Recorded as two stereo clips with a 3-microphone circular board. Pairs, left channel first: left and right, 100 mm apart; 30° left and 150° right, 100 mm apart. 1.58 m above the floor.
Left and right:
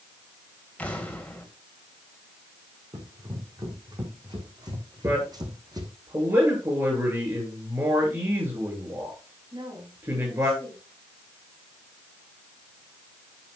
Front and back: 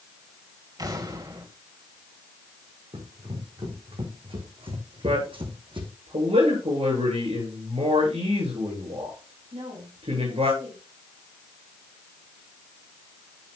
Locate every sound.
0.8 s an explosion: 165° left, 3 m
2.9 s running footsteps: 135° right, 5 m; by 5.9 s 130° right, 3 m
5.0 s a man speaking: 160° right, 8.5 m
9.5 s a woman speaking: 140° right, 5.5 m